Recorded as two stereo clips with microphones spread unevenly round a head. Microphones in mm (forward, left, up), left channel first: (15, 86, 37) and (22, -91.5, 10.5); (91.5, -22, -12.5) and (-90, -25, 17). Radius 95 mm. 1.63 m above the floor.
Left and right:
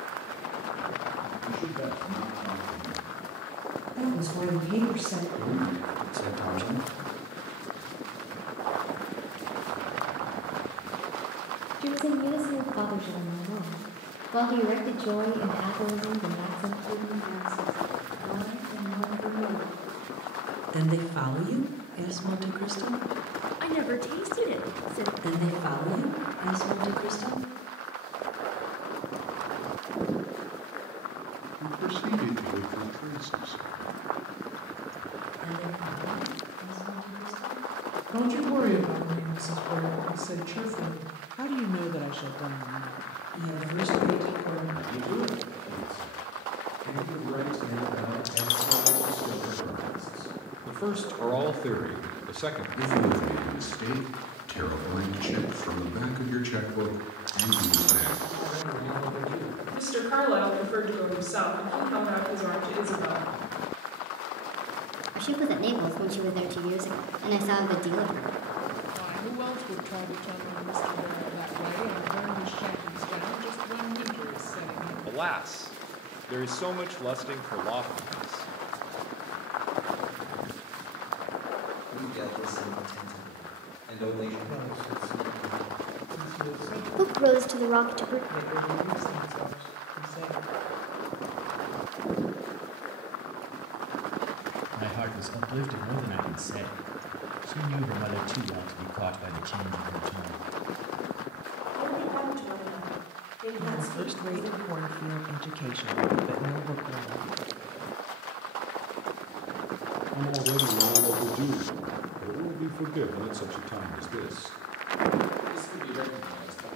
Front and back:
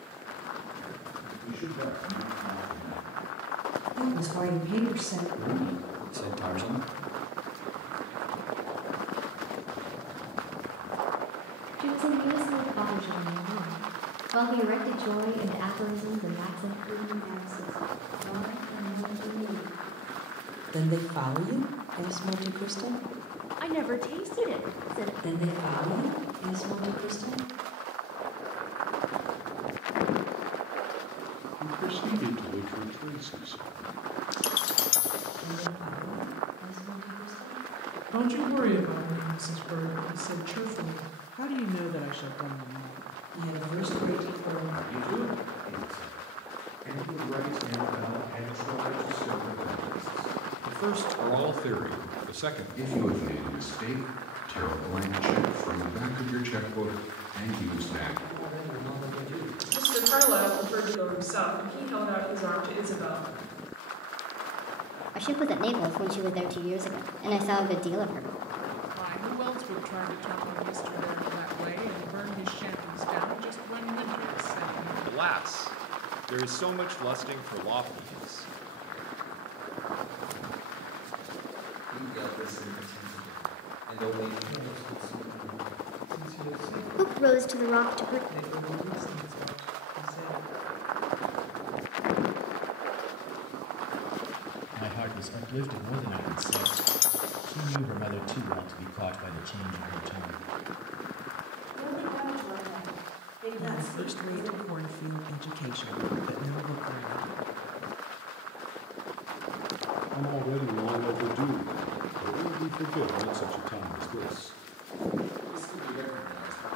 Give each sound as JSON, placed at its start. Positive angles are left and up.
{"t": 1.4, "sound": "a man speaking", "azimuth_deg": 45, "distance_m": 2.0}
{"t": 4.0, "sound": "a woman speaking", "azimuth_deg": 175, "distance_m": 1.9}
{"t": 5.4, "sound": "a man speaking", "azimuth_deg": -135, "distance_m": 1.3}
{"t": 11.8, "sound": "a woman speaking", "azimuth_deg": 155, "distance_m": 0.9}
{"t": 16.9, "sound": "a woman speaking", "azimuth_deg": 125, "distance_m": 5.5}
{"t": 20.7, "sound": "a woman speaking", "azimuth_deg": -115, "distance_m": 1.2}
{"t": 23.6, "sound": "a woman speaking", "azimuth_deg": 90, "distance_m": 0.7}
{"t": 25.2, "sound": "a woman speaking", "azimuth_deg": 55, "distance_m": 2.0}
{"t": 31.6, "sound": "a man speaking", "azimuth_deg": -125, "distance_m": 0.8}
{"t": 35.4, "sound": "a woman speaking", "azimuth_deg": 100, "distance_m": 5.5}
{"t": 38.1, "sound": "a woman speaking", "azimuth_deg": -160, "distance_m": 1.8}
{"t": 41.4, "sound": "a woman speaking", "azimuth_deg": 60, "distance_m": 0.6}
{"t": 43.3, "sound": "a woman speaking", "azimuth_deg": 120, "distance_m": 4.0}
{"t": 44.7, "sound": "a man speaking", "azimuth_deg": 95, "distance_m": 2.0}
{"t": 50.7, "sound": "a man speaking", "azimuth_deg": 175, "distance_m": 1.1}
{"t": 52.8, "sound": "a man speaking", "azimuth_deg": 90, "distance_m": 1.9}
{"t": 58.2, "sound": "a man speaking", "azimuth_deg": 155, "distance_m": 4.0}
{"t": 59.7, "sound": "a woman speaking", "azimuth_deg": 170, "distance_m": 4.0}
{"t": 65.2, "sound": "a woman speaking", "azimuth_deg": -100, "distance_m": 0.7}
{"t": 69.0, "sound": "a woman speaking", "azimuth_deg": 155, "distance_m": 1.1}
{"t": 75.0, "sound": "a man speaking", "azimuth_deg": 180, "distance_m": 0.6}
{"t": 81.9, "sound": "a man speaking", "azimuth_deg": 95, "distance_m": 4.5}
{"t": 84.5, "sound": "a man speaking", "azimuth_deg": 40, "distance_m": 1.8}
{"t": 87.0, "sound": "a woman speaking", "azimuth_deg": -30, "distance_m": 0.6}
{"t": 88.3, "sound": "a woman speaking", "azimuth_deg": 40, "distance_m": 1.8}
{"t": 94.8, "sound": "a man speaking", "azimuth_deg": -45, "distance_m": 0.7}
{"t": 101.8, "sound": "a woman speaking", "azimuth_deg": 100, "distance_m": 4.5}
{"t": 103.6, "sound": "a woman speaking", "azimuth_deg": -5, "distance_m": 0.8}
{"t": 110.1, "sound": "a man speaking", "azimuth_deg": -50, "distance_m": 0.6}
{"t": 115.5, "sound": "a man speaking", "azimuth_deg": 125, "distance_m": 5.0}